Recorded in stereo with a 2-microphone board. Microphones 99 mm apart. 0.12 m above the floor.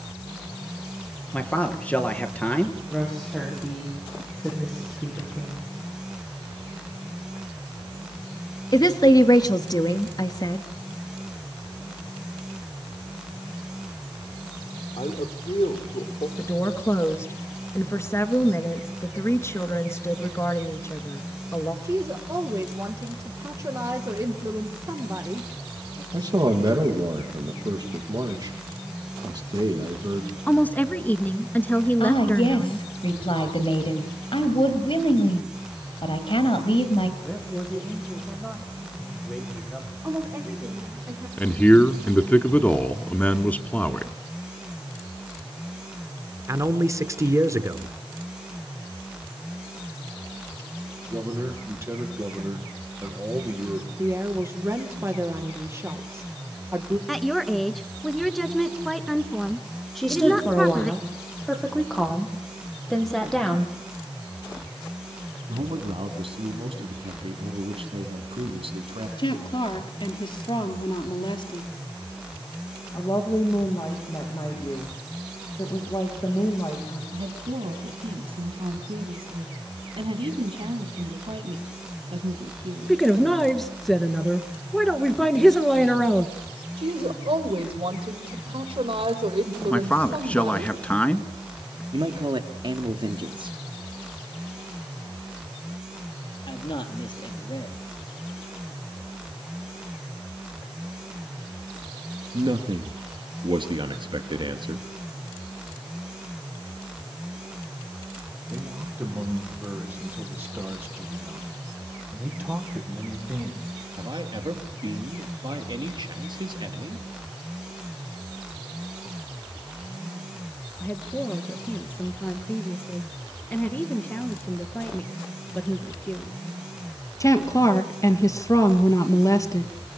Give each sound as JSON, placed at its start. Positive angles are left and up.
{"t": 1.3, "sound": "a man speaking", "side_deg": 15, "distance_m": 2.5}
{"t": 2.9, "sound": "a woman speaking", "side_deg": 5, "distance_m": 8.0}
{"t": 8.7, "sound": "a woman speaking", "side_deg": 40, "distance_m": 1.6}
{"t": 15.0, "sound": "a man speaking", "side_deg": 70, "distance_m": 3.5}
{"t": 16.4, "sound": "a woman speaking", "side_deg": 25, "distance_m": 1.7}
{"t": 21.8, "sound": "a woman speaking", "side_deg": -30, "distance_m": 3.0}
{"t": 26.1, "sound": "a man speaking", "side_deg": -45, "distance_m": 4.0}
{"t": 30.5, "sound": "a woman speaking", "side_deg": 15, "distance_m": 1.1}
{"t": 32.0, "sound": "a woman speaking", "side_deg": 60, "distance_m": 3.0}
{"t": 37.2, "sound": "a man speaking", "side_deg": 0, "distance_m": 6.0}
{"t": 40.0, "sound": "a woman speaking", "side_deg": -25, "distance_m": 8.5}
{"t": 41.4, "sound": "a man speaking", "side_deg": 15, "distance_m": 1.2}
{"t": 46.5, "sound": "a man speaking", "side_deg": -30, "distance_m": 1.5}
{"t": 51.1, "sound": "a man speaking", "side_deg": -25, "distance_m": 4.0}
{"t": 54.0, "sound": "a woman speaking", "side_deg": -25, "distance_m": 3.0}
{"t": 57.1, "sound": "a woman speaking", "side_deg": 0, "distance_m": 1.1}
{"t": 60.0, "sound": "a woman speaking", "side_deg": 0, "distance_m": 4.0}
{"t": 65.5, "sound": "a man speaking", "side_deg": -70, "distance_m": 4.5}
{"t": 69.2, "sound": "a woman speaking", "side_deg": 55, "distance_m": 2.5}
{"t": 72.9, "sound": "a woman speaking", "side_deg": 35, "distance_m": 5.0}
{"t": 77.1, "sound": "a woman speaking", "side_deg": -60, "distance_m": 3.5}
{"t": 82.9, "sound": "a woman speaking", "side_deg": 0, "distance_m": 1.8}
{"t": 86.8, "sound": "a woman speaking", "side_deg": -75, "distance_m": 4.0}
{"t": 89.7, "sound": "a man speaking", "side_deg": 15, "distance_m": 1.1}
{"t": 91.9, "sound": "a man speaking", "side_deg": -55, "distance_m": 1.8}
{"t": 96.5, "sound": "a man speaking", "side_deg": 50, "distance_m": 3.5}
{"t": 102.3, "sound": "a man speaking", "side_deg": -50, "distance_m": 1.8}
{"t": 108.5, "sound": "a man speaking", "side_deg": -20, "distance_m": 4.5}
{"t": 114.0, "sound": "a man speaking", "side_deg": -50, "distance_m": 3.0}
{"t": 120.8, "sound": "a woman speaking", "side_deg": 15, "distance_m": 2.0}
{"t": 127.2, "sound": "a woman speaking", "side_deg": 35, "distance_m": 2.5}